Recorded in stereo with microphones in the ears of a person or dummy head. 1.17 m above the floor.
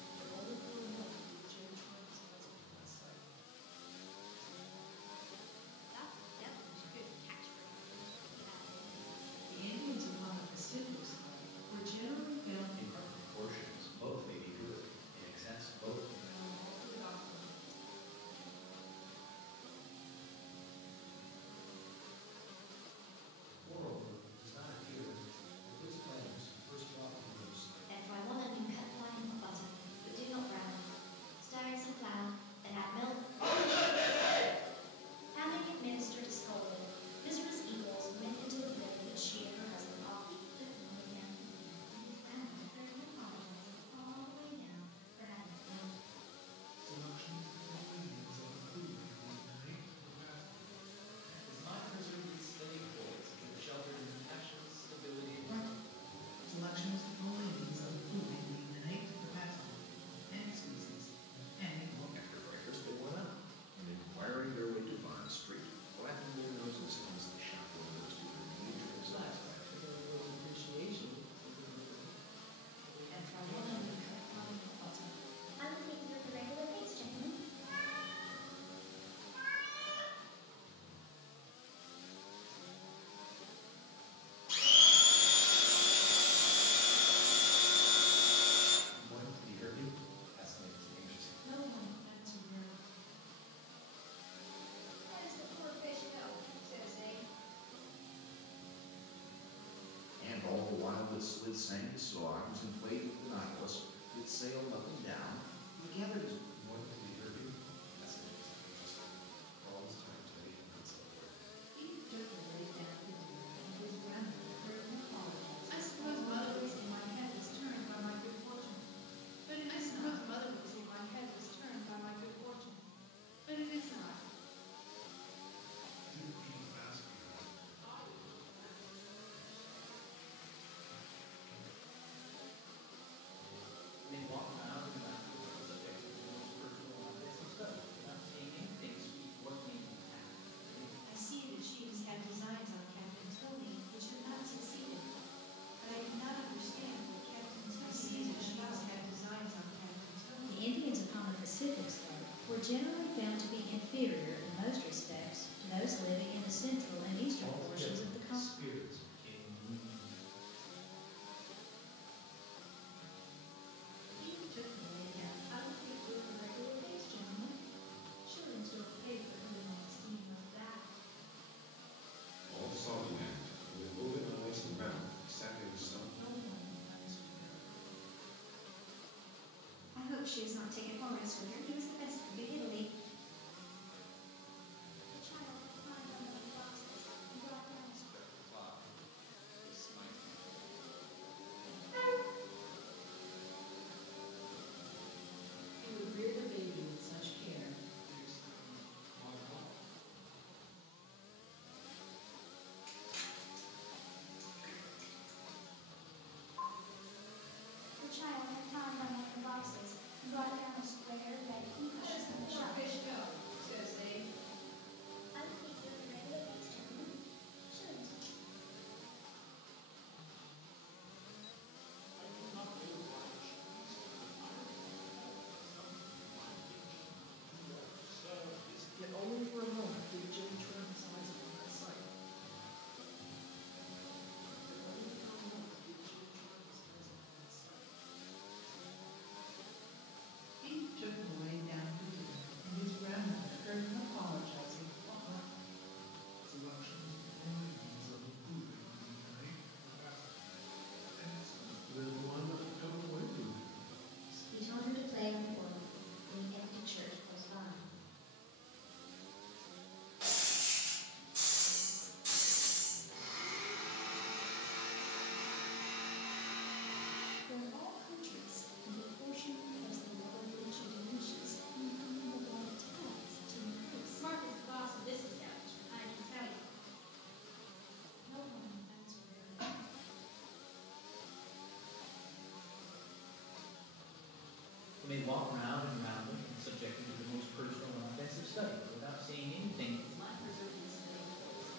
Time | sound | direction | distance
0.1 | a woman speaking | 45° right (ahead or behind) | 0.9 m
5.9 | a woman speaking | 60° left (ahead or behind) | 0.5 m
9.5 | a woman speaking | 80° right | 1.1 m
12.8 | a man speaking | 25° right (ahead or behind) | 1.6 m
16.1 | a woman speaking | 70° left (ahead or behind) | 0.8 m
23.7 | a man speaking | 60° right (ahead or behind) | 1.3 m
27.9 | a woman speaking | 35° left (ahead or behind) | 0.8 m
33.4 | a shout | 40° left (ahead or behind) | 0.8 m
35.3 | a woman speaking | 55° left (ahead or behind) | 1.0 m
40.3 | a woman speaking | 45° right (ahead or behind) | 0.9 m
45.7 | a man speaking | 35° right (ahead or behind) | 0.7 m
51.5 | a man speaking | 25° right (ahead or behind) | 1.2 m
55.5 | a man speaking | 30° left (ahead or behind) | 0.8 m
62.1 | a man speaking | 40° right (ahead or behind) | 0.8 m
69.0 | a woman speaking | 30° right (ahead or behind) | 0.9 m
73.1 | a woman speaking | 65° right (ahead or behind) | 1.1 m
75.6 | a woman speaking | 5° right (ahead or behind) | 0.7 m
77.6 | a cat meowing | 55° right (ahead or behind) | 1.7 m
84.5 | a blender | 40° left (ahead or behind) | 0.9 m
88.9 | a man speaking | 10° left (ahead or behind) | 1.5 m
91.4 | a woman speaking | 20° right (ahead or behind) | 1.3 m
95.1 | a woman speaking | 85° right | 1.6 m
100.2 | a man speaking | 65° left (ahead or behind) | 0.5 m
106.4 | a man speaking | 50° right (ahead or behind) | 1.0 m
111.8 | a woman speaking | 55° right (ahead or behind) | 0.5 m
115.7 | a woman speaking | 40° right (ahead or behind) | 0.7 m
119.7 | a woman speaking | 60° left (ahead or behind) | 0.7 m
126.0 | a man speaking | 50° right (ahead or behind) | 1.3 m
127.6 | a woman speaking | 25° right (ahead or behind) | 1.3 m
134.0 | a man speaking | 25° left (ahead or behind) | 1.5 m
141.0 | a woman speaking | 85° right | 1.7 m
147.8 | a woman speaking | 80° right | 1.8 m
150.5 | a woman speaking | 20° left (ahead or behind) | 0.5 m
157.4 | a man speaking | 50° right (ahead or behind) | 1.7 m
164.2 | a woman speaking | 65° right (ahead or behind) | 1.5 m
165.5 | a woman speaking | 70° right (ahead or behind) | 1.2 m
172.5 | a man speaking | centre (ahead or behind) | 1.4 m
176.1 | a woman speaking | 75° right (ahead or behind) | 1.9 m
179.9 | a woman speaking | 15° right (ahead or behind) | 1.1 m
185.1 | a woman speaking | 25° left (ahead or behind) | 0.6 m
188.1 | a man speaking | 25° left (ahead or behind) | 0.5 m
191.9 | a flute | 50° right (ahead or behind) | 1.0 m
195.8 | a woman speaking | 40° right (ahead or behind) | 1.8 m
198.1 | a man speaking | 50° left (ahead or behind) | 1.0 m
202.9 | a crack | 10° right (ahead or behind) | 1.6 m
208.0 | a woman speaking | 80° right | 1.7 m
211.9 | a woman speaking | 65° right (ahead or behind) | 1.8 m
215.3 | a woman speaking | 10° left (ahead or behind) | 0.8 m
218.2 | a crack | centre (ahead or behind) | 0.9 m
222.2 | a man speaking | 5° left (ahead or behind) | 0.6 m
229.0 | a woman speaking | 10° right (ahead or behind) | 0.6 m
234.6 | a woman speaking | 75° right (ahead or behind) | 2.0 m
240.6 | a woman speaking | 35° right (ahead or behind) | 1.1 m
245.2 | a man speaking | 50° right (ahead or behind) | 1.4 m
251.9 | a woman speaking | 45° right (ahead or behind) | 0.5 m
254.5 | a woman speaking | 65° right (ahead or behind) | 1.7 m
260.2 | breaking glass | 70° right (ahead or behind) | 1.9 m
263.1 | a blender | 40° right (ahead or behind) | 0.5 m
267.5 | a woman speaking | 25° left (ahead or behind) | 0.5 m
274.2 | a woman speaking | 10° left (ahead or behind) | 0.8 m
278.3 | a woman speaking | 30° right (ahead or behind) | 0.7 m
279.6 | a splash | 65° right (ahead or behind) | 1.2 m
285.0 | a man speaking | 25° right (ahead or behind) | 1.1 m
290.0 | a man speaking | 5° left (ahead or behind) | 1.5 m